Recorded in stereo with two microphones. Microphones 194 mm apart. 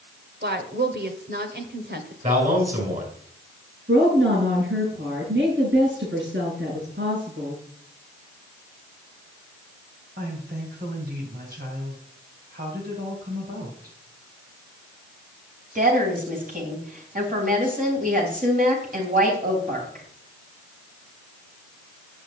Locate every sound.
0.4 s a woman speaking: 60° right (ahead or behind), 1.6 m
2.2 s a man speaking: 40° right (ahead or behind), 4 m
3.9 s a woman speaking: 75° right (ahead or behind), 7.5 m
10.2 s a woman speaking: 55° right (ahead or behind), 2.5 m
15.8 s a woman speaking: 45° right (ahead or behind), 3.5 m